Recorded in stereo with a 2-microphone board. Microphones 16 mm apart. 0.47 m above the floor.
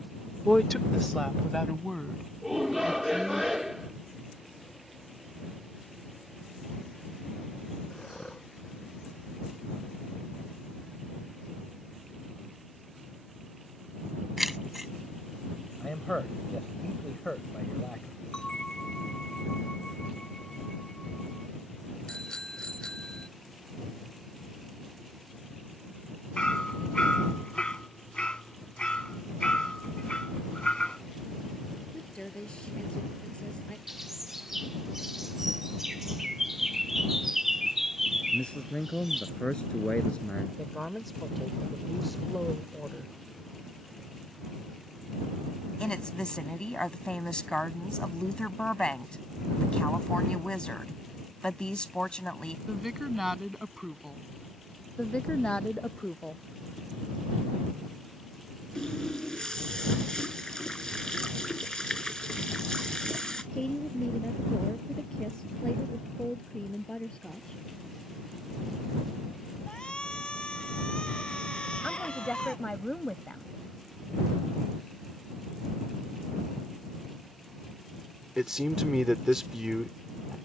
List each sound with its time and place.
0.5 s a woman speaking: 15° left (ahead or behind)
2.4 s a shout: 15° right (ahead or behind)
7.9 s breathing: 85° left
14.4 s keys jangling: 10° right (ahead or behind)
15.8 s a man speaking: 35° left (ahead or behind)
18.3 s a bell: 50° left (ahead or behind)
22.1 s a bicycle bell: 50° left (ahead or behind)
26.4 s hammering: 80° left
31.9 s a woman speaking: 75° left (ahead or behind)
33.9 s a bird: 25° right (ahead or behind)
38.3 s a man speaking: 75° left (ahead or behind)
40.6 s a woman speaking: centre (ahead or behind)
45.8 s a woman speaking: 65° left (ahead or behind)
52.7 s a woman speaking: 25° right (ahead or behind)
55.0 s a woman speaking: 80° left
58.8 s a running tap: 40° left (ahead or behind)
63.5 s a woman speaking: 60° left (ahead or behind)
69.7 s a shout: 80° left
71.8 s a woman speaking: 70° left (ahead or behind)
78.4 s a man speaking: 35° right (ahead or behind)